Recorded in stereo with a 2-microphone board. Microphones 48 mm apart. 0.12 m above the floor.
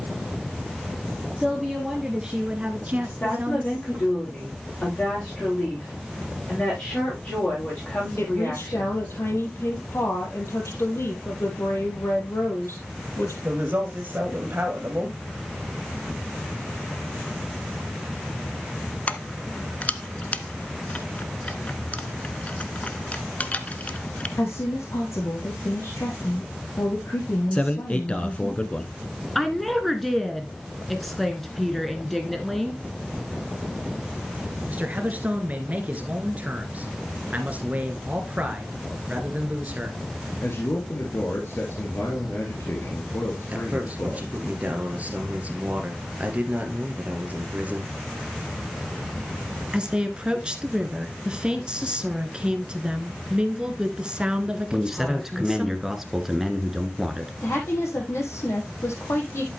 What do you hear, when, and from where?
1.4 s a woman speaking: centre (ahead or behind), 2 m; by 4.0 s 35° right (ahead or behind), 1.7 m
3.0 s a woman speaking: 35° left (ahead or behind), 8 m
8.2 s a woman speaking: 60° left (ahead or behind), 3 m
13.4 s a woman speaking: 40° right (ahead or behind), 3 m
19.1 s keys jangling: 30° left (ahead or behind), 0.9 m
24.4 s a woman speaking: 65° left (ahead or behind), 4 m
27.5 s a man speaking: 25° left (ahead or behind), 1.2 m
29.4 s a woman speaking: centre (ahead or behind), 1.4 m
34.7 s a man speaking: 30° right (ahead or behind), 1.9 m
40.4 s a man speaking: 55° left (ahead or behind), 2.5 m
43.5 s a man speaking: 30° right (ahead or behind), 2 m
49.7 s a woman speaking: 20° right (ahead or behind), 1.3 m
54.7 s a man speaking: 10° right (ahead or behind), 1.5 m
57.4 s a woman speaking: 70° left (ahead or behind), 4.5 m